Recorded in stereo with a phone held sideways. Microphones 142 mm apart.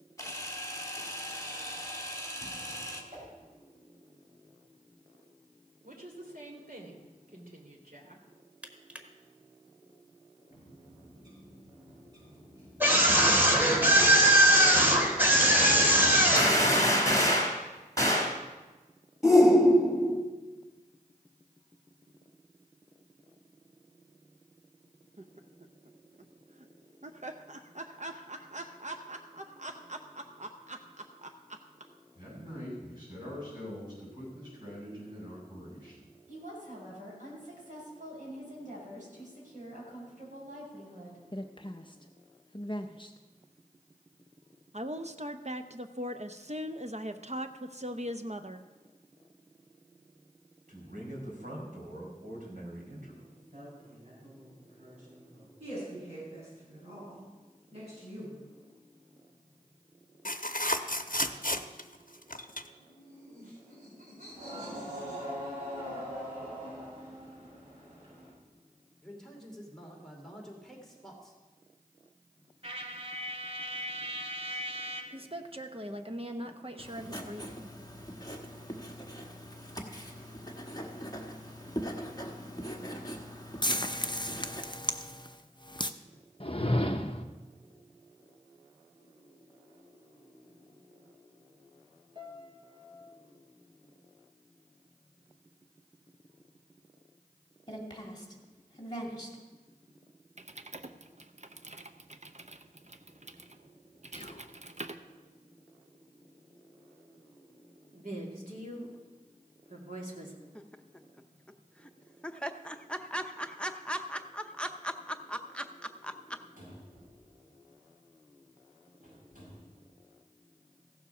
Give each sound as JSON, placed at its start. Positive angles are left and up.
{"t": 0.2, "sound": "a camera shutter", "side_deg": 20, "distance_m": 1.4}
{"t": 3.1, "sound": "a whoosh", "side_deg": -60, "distance_m": 5.0}
{"t": 5.8, "sound": "a woman speaking", "side_deg": -85, "distance_m": 2.5}
{"t": 8.6, "sound": "crushing", "side_deg": -10, "distance_m": 1.0}
{"t": 10.5, "sound": "a bird", "side_deg": -30, "distance_m": 6.5}
{"t": 12.8, "sound": "a scream", "side_deg": -15, "distance_m": 3.5}
{"t": 16.4, "sound": "a gunshot", "side_deg": 25, "distance_m": 2.0}
{"t": 19.2, "sound": "a shout", "side_deg": -5, "distance_m": 1.5}
{"t": 25.2, "sound": "laughter", "side_deg": -55, "distance_m": 0.6}
{"t": 32.1, "sound": "a man speaking", "side_deg": -30, "distance_m": 7.5}
{"t": 36.3, "sound": "a woman speaking", "side_deg": -65, "distance_m": 6.0}
{"t": 41.3, "sound": "a woman speaking", "side_deg": 35, "distance_m": 0.5}
{"t": 44.7, "sound": "a woman speaking", "side_deg": -50, "distance_m": 0.7}
{"t": 50.7, "sound": "a man speaking", "side_deg": -70, "distance_m": 4.5}
{"t": 53.3, "sound": "a man speaking", "side_deg": -55, "distance_m": 6.5}
{"t": 55.6, "sound": "a woman speaking", "side_deg": -45, "distance_m": 7.0}
{"t": 60.2, "sound": "tearing paper", "side_deg": 70, "distance_m": 0.7}
{"t": 62.8, "sound": "laughter", "side_deg": -80, "distance_m": 4.0}
{"t": 64.3, "sound": "singing", "side_deg": -40, "distance_m": 6.5}
{"t": 69.0, "sound": "a man speaking", "side_deg": 5, "distance_m": 2.5}
{"t": 72.6, "sound": "a trumpet", "side_deg": -45, "distance_m": 1.3}
{"t": 75.1, "sound": "a woman speaking", "side_deg": -40, "distance_m": 1.0}
{"t": 76.8, "sound": "writing", "side_deg": 30, "distance_m": 1.2}
{"t": 83.6, "sound": "frying", "side_deg": 35, "distance_m": 0.5}
{"t": 86.4, "sound": "a whoosh", "side_deg": 40, "distance_m": 0.7}
{"t": 92.2, "sound": "a piano", "side_deg": -30, "distance_m": 2.5}
{"t": 97.7, "sound": "a woman speaking", "side_deg": 30, "distance_m": 2.5}
{"t": 100.4, "sound": "typing on a keyboard", "side_deg": -55, "distance_m": 0.6}
{"t": 104.1, "sound": "whispering", "side_deg": 40, "distance_m": 1.0}
{"t": 107.9, "sound": "a woman speaking", "side_deg": -70, "distance_m": 2.5}
{"t": 110.5, "sound": "laughter", "side_deg": 5, "distance_m": 0.6}
{"t": 116.6, "sound": "a cupboard door", "side_deg": -70, "distance_m": 7.0}